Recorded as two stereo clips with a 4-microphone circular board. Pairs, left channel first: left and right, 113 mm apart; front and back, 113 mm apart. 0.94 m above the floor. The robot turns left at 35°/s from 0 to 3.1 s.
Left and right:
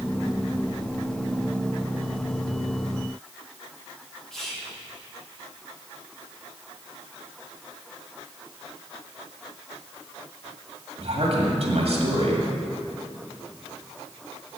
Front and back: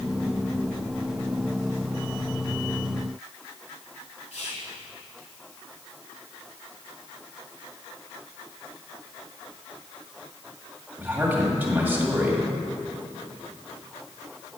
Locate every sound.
4.3 s whispering: 5° left, 2 m
11.0 s a man speaking: 105° right, 2.0 m